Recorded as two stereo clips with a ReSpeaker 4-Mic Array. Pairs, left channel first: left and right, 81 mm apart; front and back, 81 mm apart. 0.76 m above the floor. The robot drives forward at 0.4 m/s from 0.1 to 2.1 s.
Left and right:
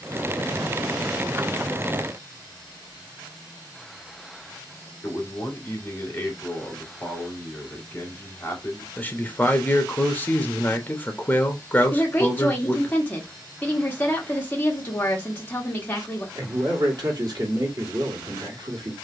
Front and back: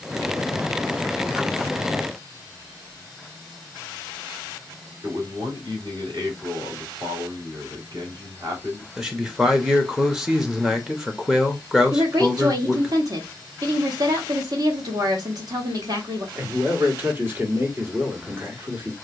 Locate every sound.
5.0 s a man speaking: 155° left, 1.8 m
9.0 s a man speaking: 105° left, 0.6 m
11.9 s a woman speaking: 155° left, 1.3 m
16.4 s a man speaking: 120° right, 1.7 m